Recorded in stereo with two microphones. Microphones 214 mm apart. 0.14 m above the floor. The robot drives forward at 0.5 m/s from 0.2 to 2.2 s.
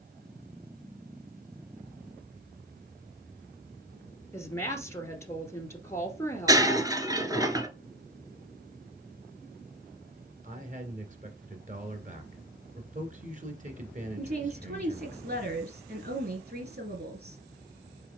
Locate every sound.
4.3 s a woman speaking: 15° left (ahead or behind), 2.0 m
6.5 s breaking glass: 15° right (ahead or behind), 1.0 m
10.4 s a man speaking: 40° right (ahead or behind), 2 m
14.2 s a woman speaking: 50° right (ahead or behind), 2.5 m